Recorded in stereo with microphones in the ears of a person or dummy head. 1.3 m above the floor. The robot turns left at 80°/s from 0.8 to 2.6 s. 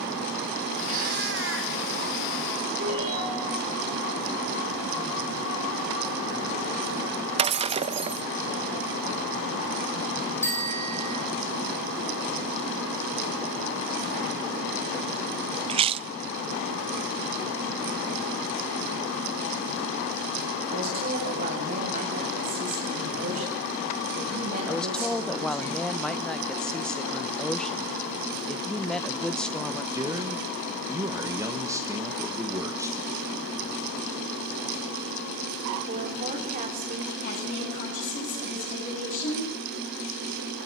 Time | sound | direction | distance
0.9 | a cat meowing | 45° right | 2.5 m
2.8 | a ringtone | 50° right (ahead or behind) | 3 m
7.4 | breaking glass | 35° right (ahead or behind) | 0.7 m
10.4 | a bicycle bell | 15° left (ahead or behind) | 3 m
15.7 | chewing | 30° right (ahead or behind) | 0.7 m
20.7 | a woman speaking | 45° right (ahead or behind) | 9.5 m
24.7 | a woman speaking | 5° left (ahead or behind) | 0.7 m
29.9 | a man speaking | 15° right (ahead or behind) | 1.8 m
35.9 | a woman speaking | 40° right (ahead or behind) | 4 m
37.2 | a woman speaking | 45° left (ahead or behind) | 9.5 m